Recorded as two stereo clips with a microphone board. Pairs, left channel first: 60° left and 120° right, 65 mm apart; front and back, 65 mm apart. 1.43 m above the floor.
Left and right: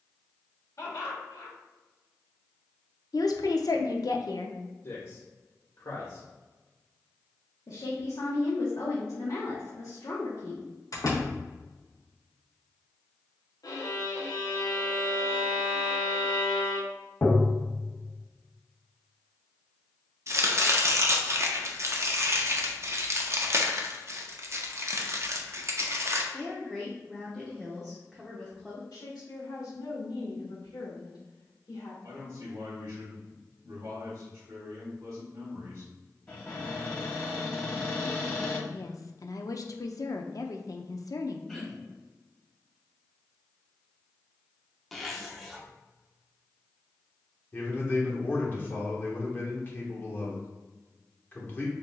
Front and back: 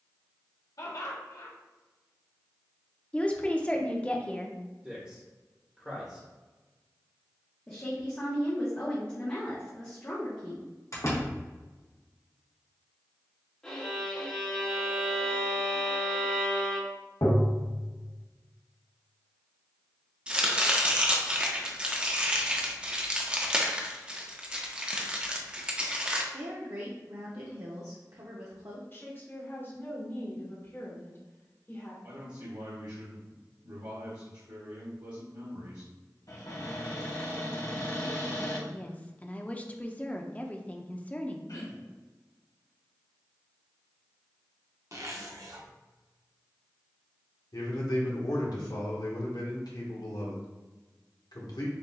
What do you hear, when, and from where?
0.8 s laughter: 20° left, 1.6 m
3.1 s a woman speaking: 70° left, 0.6 m
4.8 s a man speaking: 100° left, 1.2 m
7.7 s a woman speaking: 60° left, 1.0 m
10.9 s a door slam: 35° left, 1.1 m
13.6 s a violin: 75° left, 1.1 m
17.2 s tapping: 5° left, 1.0 m
20.3 s chopping: 110° right, 0.6 m
26.3 s a woman speaking: 155° left, 0.8 m
28.9 s a woman speaking: 55° left, 1.7 m
32.0 s a man speaking: 170° right, 1.3 m
36.3 s a cupboard door: 5° left, 2.0 m
38.7 s a woman speaking: 65° left, 0.5 m
41.5 s throat clearing: 20° right, 1.2 m
44.9 s a zipper: 145° left, 0.8 m
47.5 s a man speaking: straight ahead, 1.4 m